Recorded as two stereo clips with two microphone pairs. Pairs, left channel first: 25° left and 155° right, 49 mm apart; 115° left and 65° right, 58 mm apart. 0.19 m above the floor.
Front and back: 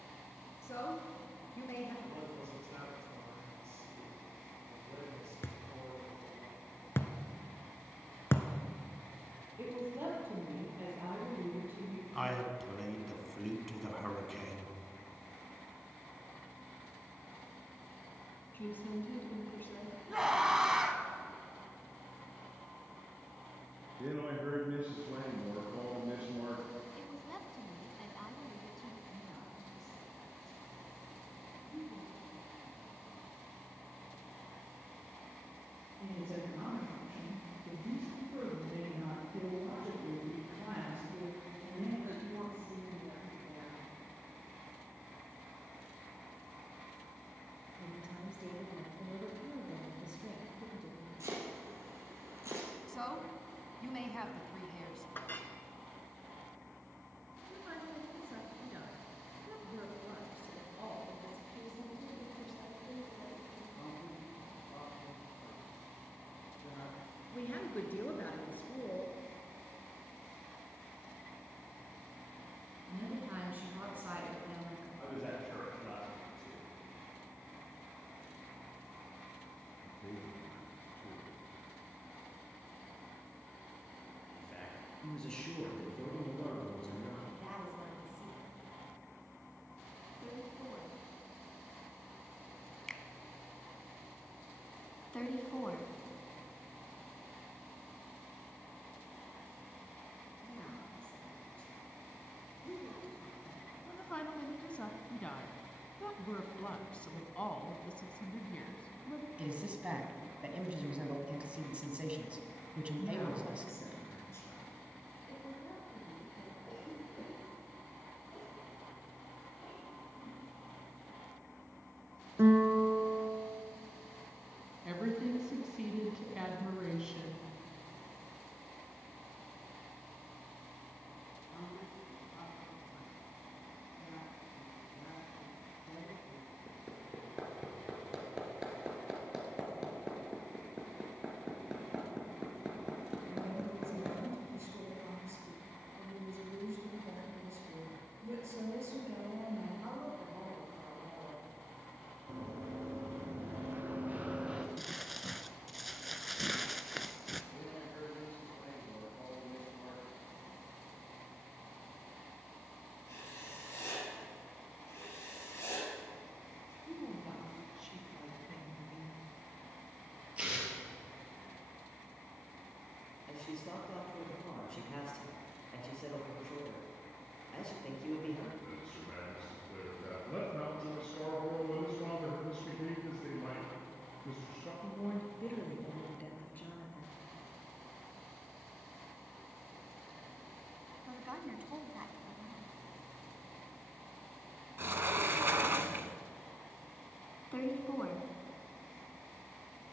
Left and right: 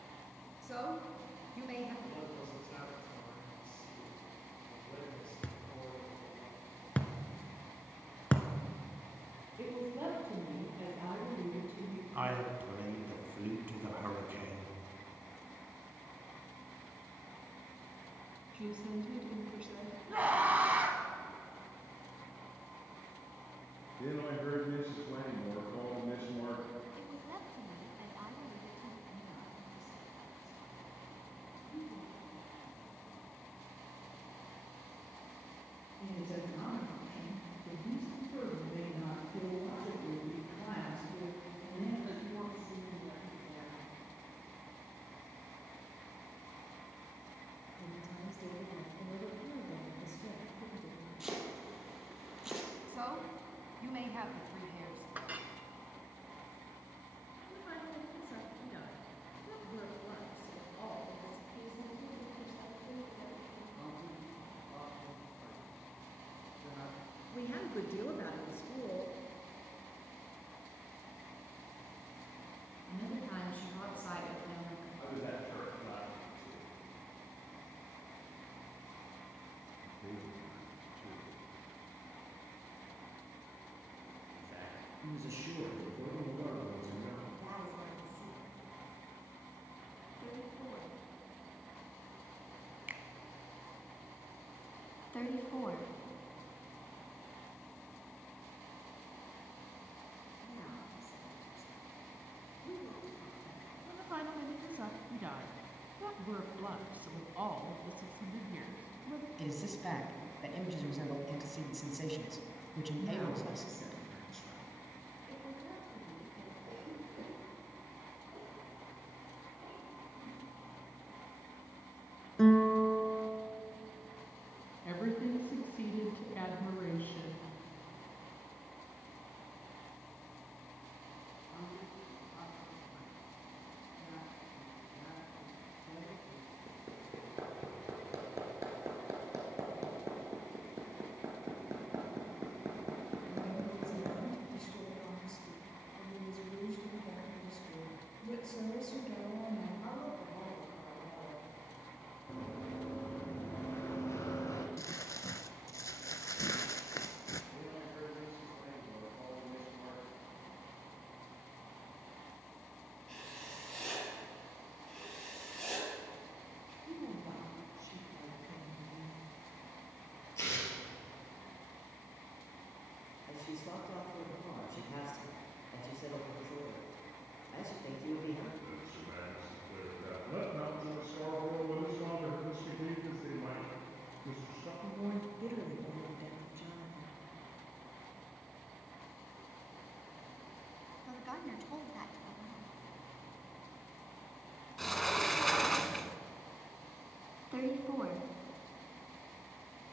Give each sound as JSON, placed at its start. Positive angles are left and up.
{"t": 0.6, "sound": "a woman speaking", "azimuth_deg": 20, "distance_m": 2.5}
{"t": 2.0, "sound": "a man speaking", "azimuth_deg": -175, "distance_m": 5.5}
{"t": 5.4, "sound": "a thud", "azimuth_deg": 50, "distance_m": 1.1}
{"t": 9.6, "sound": "a woman speaking", "azimuth_deg": -115, "distance_m": 5.5}
{"t": 12.1, "sound": "a man speaking", "azimuth_deg": -60, "distance_m": 1.7}
{"t": 18.5, "sound": "a woman speaking", "azimuth_deg": 0, "distance_m": 2.5}
{"t": 20.1, "sound": "a scream", "azimuth_deg": -90, "distance_m": 1.4}
{"t": 24.0, "sound": "a man speaking", "azimuth_deg": 155, "distance_m": 2.0}
{"t": 27.0, "sound": "a woman speaking", "azimuth_deg": -55, "distance_m": 1.3}
{"t": 29.1, "sound": "a woman speaking", "azimuth_deg": 125, "distance_m": 6.0}
{"t": 36.0, "sound": "a man speaking", "azimuth_deg": 175, "distance_m": 4.0}
{"t": 42.0, "sound": "a woman speaking", "azimuth_deg": -125, "distance_m": 5.5}
{"t": 47.8, "sound": "a woman speaking", "azimuth_deg": 135, "distance_m": 2.5}
{"t": 51.2, "sound": "chopping", "azimuth_deg": -145, "distance_m": 3.5}
{"t": 52.9, "sound": "a woman speaking", "azimuth_deg": -45, "distance_m": 1.1}
{"t": 55.1, "sound": "a clink", "azimuth_deg": -10, "distance_m": 1.2}
{"t": 57.4, "sound": "a woman speaking", "azimuth_deg": 165, "distance_m": 3.0}
{"t": 61.5, "sound": "a woman speaking", "azimuth_deg": 115, "distance_m": 5.5}
{"t": 63.7, "sound": "a man speaking", "azimuth_deg": 15, "distance_m": 3.5}
{"t": 67.3, "sound": "a woman speaking", "azimuth_deg": 75, "distance_m": 2.5}
{"t": 72.9, "sound": "a woman speaking", "azimuth_deg": 170, "distance_m": 2.5}
{"t": 75.0, "sound": "a man speaking", "azimuth_deg": 115, "distance_m": 4.5}
{"t": 79.8, "sound": "a man speaking", "azimuth_deg": 5, "distance_m": 2.5}
{"t": 84.3, "sound": "a man speaking", "azimuth_deg": -45, "distance_m": 3.0}
{"t": 87.3, "sound": "a woman speaking", "azimuth_deg": -85, "distance_m": 4.0}
{"t": 90.2, "sound": "a woman speaking", "azimuth_deg": 140, "distance_m": 2.0}
{"t": 92.9, "sound": "a finger snap", "azimuth_deg": -45, "distance_m": 0.9}
{"t": 95.1, "sound": "a woman speaking", "azimuth_deg": 80, "distance_m": 1.5}
{"t": 100.4, "sound": "a woman speaking", "azimuth_deg": 90, "distance_m": 3.5}
{"t": 103.8, "sound": "a woman speaking", "azimuth_deg": -25, "distance_m": 1.2}
{"t": 109.4, "sound": "a man speaking", "azimuth_deg": -155, "distance_m": 1.7}
{"t": 113.0, "sound": "a woman speaking", "azimuth_deg": 35, "distance_m": 3.5}
{"t": 115.3, "sound": "a woman speaking", "azimuth_deg": 20, "distance_m": 4.5}
{"t": 116.7, "sound": "a cough", "azimuth_deg": -55, "distance_m": 6.0}
{"t": 122.4, "sound": "a guitar", "azimuth_deg": -165, "distance_m": 1.5}
{"t": 124.8, "sound": "a woman speaking", "azimuth_deg": 140, "distance_m": 1.3}
{"t": 131.5, "sound": "a man speaking", "azimuth_deg": 55, "distance_m": 2.5}
{"t": 136.7, "sound": "hammering", "azimuth_deg": -80, "distance_m": 2.5}
{"t": 143.3, "sound": "a woman speaking", "azimuth_deg": -170, "distance_m": 4.0}
{"t": 149.8, "sound": "a woman speaking", "azimuth_deg": 135, "distance_m": 6.5}
{"t": 152.3, "sound": "running footsteps", "azimuth_deg": -170, "distance_m": 3.0}
{"t": 154.8, "sound": "crumpling", "azimuth_deg": 115, "distance_m": 0.7}
{"t": 157.5, "sound": "a man speaking", "azimuth_deg": -25, "distance_m": 3.5}
{"t": 163.1, "sound": "writing", "azimuth_deg": 35, "distance_m": 5.0}
{"t": 166.8, "sound": "a woman speaking", "azimuth_deg": -75, "distance_m": 4.5}
{"t": 170.4, "sound": "tearing paper", "azimuth_deg": 145, "distance_m": 4.0}
{"t": 173.3, "sound": "a man speaking", "azimuth_deg": 95, "distance_m": 5.0}
{"t": 178.6, "sound": "a man speaking", "azimuth_deg": -45, "distance_m": 3.0}
{"t": 184.8, "sound": "a woman speaking", "azimuth_deg": -25, "distance_m": 3.0}
{"t": 191.1, "sound": "a woman speaking", "azimuth_deg": -160, "distance_m": 1.1}
{"t": 194.8, "sound": "a sliding door", "azimuth_deg": -160, "distance_m": 0.8}
{"t": 197.5, "sound": "a woman speaking", "azimuth_deg": -15, "distance_m": 1.6}